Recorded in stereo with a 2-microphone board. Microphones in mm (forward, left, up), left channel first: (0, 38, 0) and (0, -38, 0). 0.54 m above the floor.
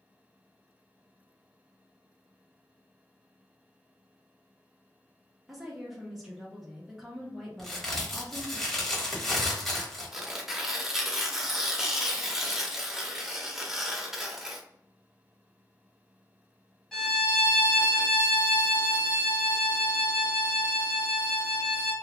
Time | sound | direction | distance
5.5 | a woman speaking | 5° right (ahead or behind) | 1.0 m
7.6 | a crack | 5° left (ahead or behind) | 1.0 m
10.1 | tearing paper | 5° right (ahead or behind) | 0.6 m
16.9 | a violin | 5° left (ahead or behind) | 1.4 m